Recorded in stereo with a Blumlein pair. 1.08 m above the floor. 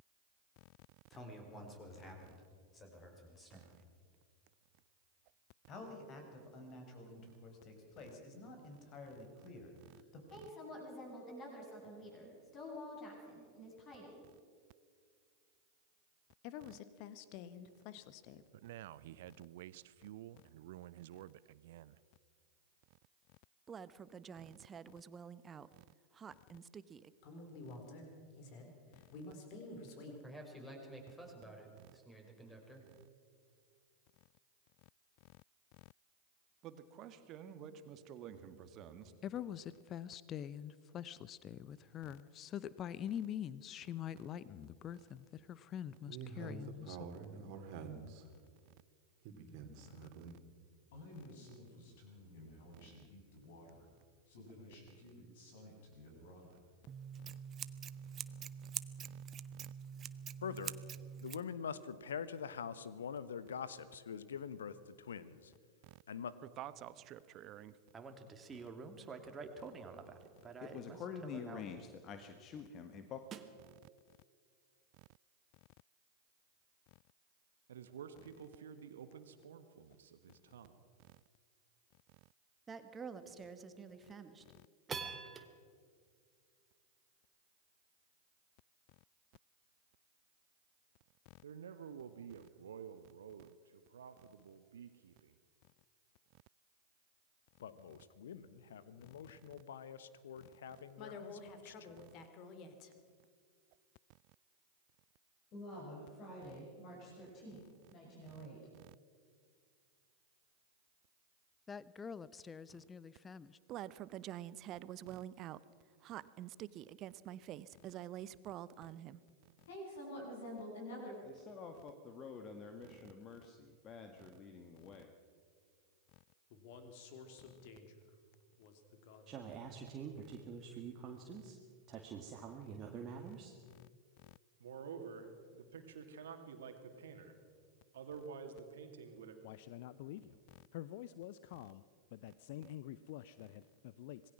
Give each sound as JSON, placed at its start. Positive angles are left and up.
{"t": 1.1, "sound": "a man speaking", "azimuth_deg": 25, "distance_m": 4.0}
{"t": 5.7, "sound": "a man speaking", "azimuth_deg": 35, "distance_m": 5.5}
{"t": 10.3, "sound": "a woman speaking", "azimuth_deg": 30, "distance_m": 9.0}
{"t": 16.4, "sound": "a woman speaking", "azimuth_deg": 45, "distance_m": 1.4}
{"t": 18.5, "sound": "a man speaking", "azimuth_deg": -55, "distance_m": 0.7}
{"t": 23.7, "sound": "a woman speaking", "azimuth_deg": -20, "distance_m": 1.0}
{"t": 27.2, "sound": "a man speaking", "azimuth_deg": 45, "distance_m": 4.5}
{"t": 30.2, "sound": "a man speaking", "azimuth_deg": 5, "distance_m": 5.5}
{"t": 36.6, "sound": "a man speaking", "azimuth_deg": -35, "distance_m": 2.0}
{"t": 39.2, "sound": "a woman speaking", "azimuth_deg": 30, "distance_m": 0.7}
{"t": 46.1, "sound": "a man speaking", "azimuth_deg": -45, "distance_m": 3.0}
{"t": 50.9, "sound": "a man speaking", "azimuth_deg": 55, "distance_m": 7.5}
{"t": 56.9, "sound": "scissors", "azimuth_deg": -25, "distance_m": 0.8}
{"t": 60.4, "sound": "a man speaking", "azimuth_deg": 65, "distance_m": 1.1}
{"t": 66.4, "sound": "a man speaking", "azimuth_deg": -35, "distance_m": 1.0}
{"t": 67.9, "sound": "a man speaking", "azimuth_deg": -15, "distance_m": 2.5}
{"t": 70.6, "sound": "a man speaking", "azimuth_deg": 35, "distance_m": 1.4}
{"t": 73.3, "sound": "a snare drum", "azimuth_deg": -25, "distance_m": 1.7}
{"t": 77.7, "sound": "a man speaking", "azimuth_deg": -65, "distance_m": 1.5}
{"t": 82.7, "sound": "a woman speaking", "azimuth_deg": -15, "distance_m": 2.0}
{"t": 84.9, "sound": "a bell", "azimuth_deg": -15, "distance_m": 2.0}
{"t": 91.4, "sound": "a man speaking", "azimuth_deg": -65, "distance_m": 1.0}
{"t": 97.6, "sound": "a man speaking", "azimuth_deg": 60, "distance_m": 1.1}
{"t": 101.0, "sound": "a woman speaking", "azimuth_deg": 40, "distance_m": 3.0}
{"t": 105.5, "sound": "a woman speaking", "azimuth_deg": 35, "distance_m": 6.5}
{"t": 111.7, "sound": "a woman speaking", "azimuth_deg": 20, "distance_m": 0.7}
{"t": 113.7, "sound": "a woman speaking", "azimuth_deg": -35, "distance_m": 0.9}
{"t": 119.7, "sound": "a woman speaking", "azimuth_deg": 60, "distance_m": 9.0}
{"t": 121.2, "sound": "a man speaking", "azimuth_deg": 30, "distance_m": 1.7}
{"t": 126.5, "sound": "a man speaking", "azimuth_deg": 50, "distance_m": 3.0}
{"t": 129.3, "sound": "a woman speaking", "azimuth_deg": -30, "distance_m": 2.0}
{"t": 134.6, "sound": "a man speaking", "azimuth_deg": -65, "distance_m": 3.0}
{"t": 139.4, "sound": "a man speaking", "azimuth_deg": 50, "distance_m": 0.5}